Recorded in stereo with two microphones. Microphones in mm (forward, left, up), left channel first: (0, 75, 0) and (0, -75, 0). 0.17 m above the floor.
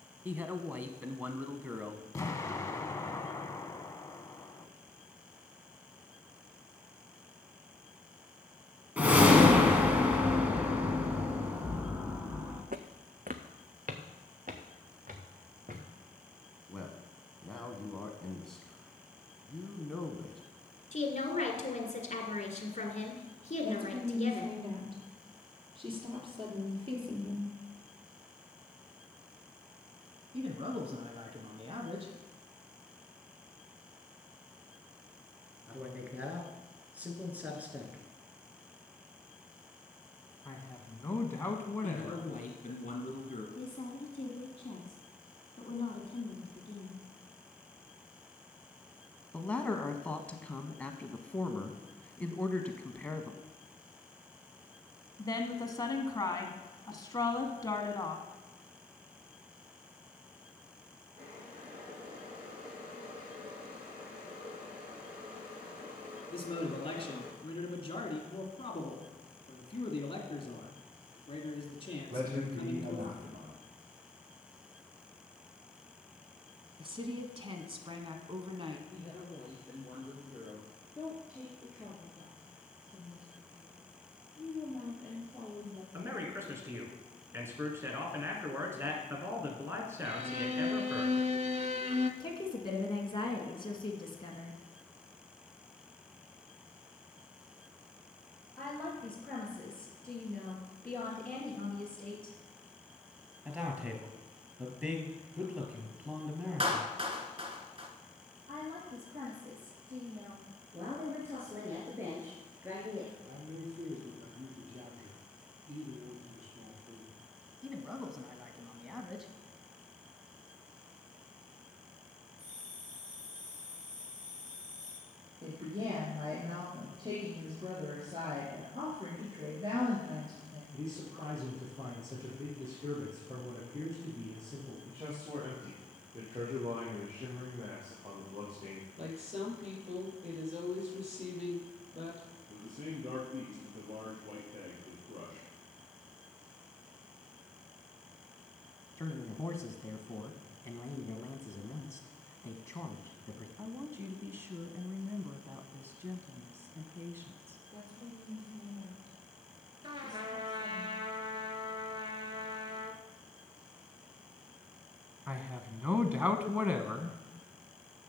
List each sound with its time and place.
0.2 s a man speaking: 10° right (ahead or behind), 1.0 m
2.1 s an explosion: 20° left (ahead or behind), 0.7 m
9.0 s a whoosh: 10° right (ahead or behind), 1.5 m
12.7 s footsteps: 70° right (ahead or behind), 0.8 m; by 15.8 s 65° right (ahead or behind), 2.5 m
16.7 s a man speaking: 5° left (ahead or behind), 1.1 m
20.9 s a woman speaking: 50° left (ahead or behind), 1.9 m
23.6 s a woman speaking: 35° right (ahead or behind), 3.5 m
30.3 s a man speaking: 40° right (ahead or behind), 1.4 m
35.7 s a man speaking: 10° right (ahead or behind), 2.5 m
40.5 s a man speaking: 15° left (ahead or behind), 1.1 m
41.8 s a man speaking: 60° left (ahead or behind), 2.0 m
43.5 s a woman speaking: 40° left (ahead or behind), 1.5 m
49.3 s a man speaking: 10° left (ahead or behind), 1.1 m
55.2 s a woman speaking: 25° left (ahead or behind), 1.3 m
61.2 s boiling: 35° right (ahead or behind), 6 m
66.3 s a man speaking: 35° left (ahead or behind), 2 m
72.1 s a man speaking: 75° right (ahead or behind), 5.5 m
76.8 s a woman speaking: 35° right (ahead or behind), 1.2 m
78.9 s a man speaking: centre (ahead or behind), 3 m
81.0 s a woman speaking: 5° right (ahead or behind), 3 m
85.9 s a man speaking: 15° right (ahead or behind), 2.5 m
90.0 s a violin: 50° right (ahead or behind), 0.7 m
92.2 s a woman speaking: 35° left (ahead or behind), 1.8 m
98.6 s a woman speaking: 5° left (ahead or behind), 3.5 m
103.5 s a man speaking: 10° right (ahead or behind), 2.5 m
106.6 s a clap: 40° right (ahead or behind), 1.6 m
108.5 s a woman speaking: 55° right (ahead or behind), 6 m
110.7 s a woman speaking: 15° right (ahead or behind), 3 m
113.2 s a man speaking: 55° right (ahead or behind), 6 m
117.6 s a man speaking: 5° right (ahead or behind), 1.4 m
122.4 s a bell: 35° right (ahead or behind), 3.5 m
125.4 s a woman speaking: 25° right (ahead or behind), 3.5 m
130.7 s a man speaking: 20° right (ahead or behind), 4 m
134.8 s a man speaking: 35° right (ahead or behind), 4 m
139.0 s a woman speaking: 45° right (ahead or behind), 4 m
142.5 s a man speaking: 60° right (ahead or behind), 4.5 m
149.0 s a man speaking: 20° left (ahead or behind), 1.0 m
153.6 s a woman speaking: 15° right (ahead or behind), 1.1 m
157.7 s a woman speaking: 30° left (ahead or behind), 3.5 m
159.8 s a trumpet: 30° right (ahead or behind), 1.3 m
165.3 s a man speaking: 10° right (ahead or behind), 1.0 m